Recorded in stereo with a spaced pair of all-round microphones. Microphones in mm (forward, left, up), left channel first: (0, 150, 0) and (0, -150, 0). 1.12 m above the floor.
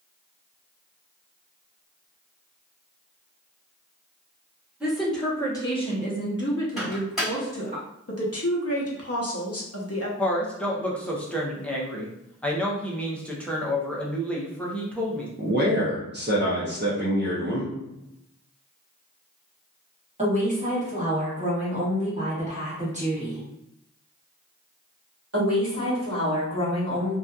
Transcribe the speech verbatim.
This interpretation is indubitably close to us. But the two great apostles of the Horace, don't look so stern and angry. I know he means to turn over a new leaf, for he told me. Where? Said I, stepping near to him. A wayside flower growing only by the path of duty. A wayside flower growing only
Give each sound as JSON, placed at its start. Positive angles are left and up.
{"t": 4.8, "sound": "a woman speaking", "side_deg": -5, "distance_m": 1.2}
{"t": 6.8, "sound": "a microwave", "side_deg": 0, "distance_m": 1.6}
{"t": 8.1, "sound": "a woman speaking", "side_deg": 50, "distance_m": 0.6}
{"t": 10.2, "sound": "a woman speaking", "side_deg": 5, "distance_m": 0.6}
{"t": 15.4, "sound": "a man speaking", "side_deg": -35, "distance_m": 0.6}
{"t": 20.2, "sound": "a woman speaking", "side_deg": -25, "distance_m": 1.1}
{"t": 25.3, "sound": "a woman speaking", "side_deg": -55, "distance_m": 1.3}